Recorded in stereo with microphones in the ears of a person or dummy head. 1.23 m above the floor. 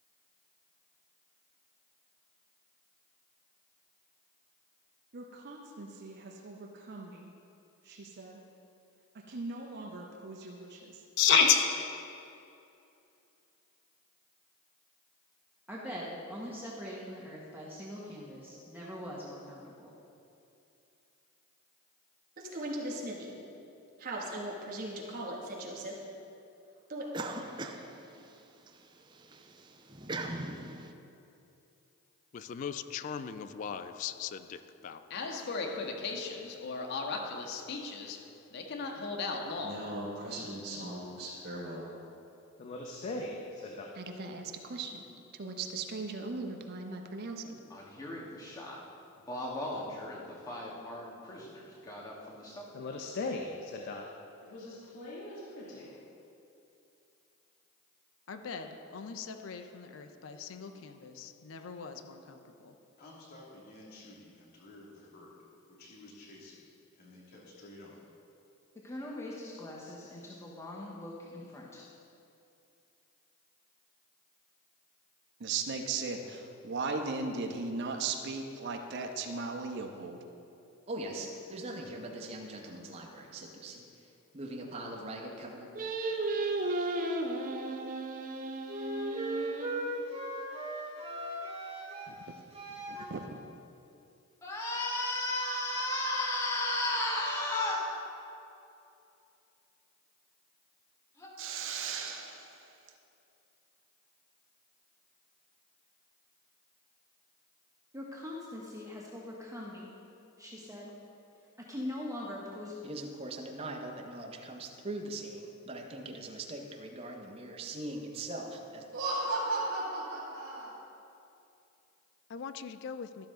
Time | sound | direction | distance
5.1 | a woman speaking | 60° right (ahead or behind) | 1.0 m
11.2 | a shout | 75° left (ahead or behind) | 1.3 m
15.7 | a woman speaking | 5° right (ahead or behind) | 1.7 m
22.4 | a woman speaking | 55° right (ahead or behind) | 2.5 m
27.1 | a cough | 30° right (ahead or behind) | 0.6 m
32.3 | a man speaking | 40° left (ahead or behind) | 0.5 m
35.1 | a man speaking | 65° left (ahead or behind) | 1.7 m
39.6 | a man speaking | 75° right (ahead or behind) | 4 m
42.6 | a man speaking | 45° left (ahead or behind) | 1.0 m
44.0 | a woman speaking | 65° right (ahead or behind) | 1.2 m
47.7 | a man speaking | 20° left (ahead or behind) | 1.9 m
52.7 | a man speaking | 65° left (ahead or behind) | 0.9 m
54.4 | a woman speaking | 80° left | 3 m
58.3 | a woman speaking | 75° left (ahead or behind) | 1.0 m
63.0 | a man speaking | 60° left (ahead or behind) | 2.5 m
68.8 | a woman speaking | 15° left (ahead or behind) | 1.3 m
75.4 | a man speaking | 75° right (ahead or behind) | 1.2 m
80.9 | a man speaking | 40° right (ahead or behind) | 1.6 m
85.8 | singing | 50° right (ahead or behind) | 1.1 m
88.7 | a flute | 30° right (ahead or behind) | 2 m
92.1 | breathing | 60° right (ahead or behind) | 0.7 m
94.4 | a shout | 15° left (ahead or behind) | 3 m
101.4 | a hiss | 70° right (ahead or behind) | 0.8 m
107.9 | a woman speaking | 15° right (ahead or behind) | 1.9 m
112.8 | a man speaking | 40° right (ahead or behind) | 1.4 m
118.9 | laughter | 85° right | 2.5 m
122.3 | a woman speaking | 60° left (ahead or behind) | 0.6 m